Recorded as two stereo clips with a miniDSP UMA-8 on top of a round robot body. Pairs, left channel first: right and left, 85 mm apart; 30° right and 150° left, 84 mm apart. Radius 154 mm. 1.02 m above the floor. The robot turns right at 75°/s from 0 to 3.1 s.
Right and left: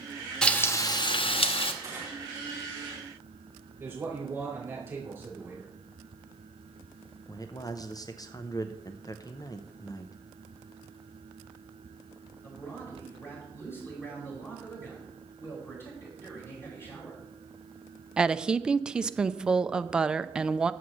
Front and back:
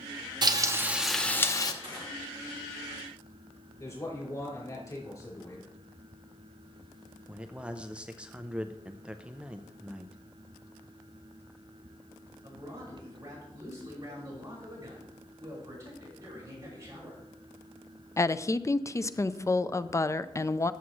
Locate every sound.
0.4 s frying: 170° right, 0.9 m; by 1.7 s 75° right, 0.9 m
1.8 s crushing: 140° left, 3 m; by 2.1 s 165° left, 3 m
3.8 s a man speaking: 25° left, 4.5 m
7.3 s a man speaking: 135° right, 0.7 m
12.4 s a man speaking: 155° right, 5 m
18.2 s a woman speaking: 10° left, 0.6 m